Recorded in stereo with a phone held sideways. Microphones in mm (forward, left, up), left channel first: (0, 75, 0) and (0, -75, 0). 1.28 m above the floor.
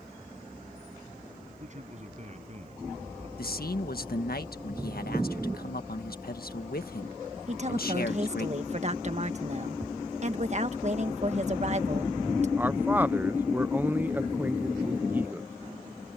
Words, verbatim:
The scene was the night when he had asked her to come up on his pedestal with him. He telephoned hastily for Doctor Martineau, and without waiting for his arrival... Our fathers were only acquainted with Eva.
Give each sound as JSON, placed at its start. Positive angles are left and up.
{"t": 1.6, "sound": "a man speaking", "side_deg": -50}
{"t": 3.4, "sound": "a man speaking", "side_deg": 75}
{"t": 7.5, "sound": "a woman speaking", "side_deg": -45}
{"t": 12.6, "sound": "a man speaking", "side_deg": -10}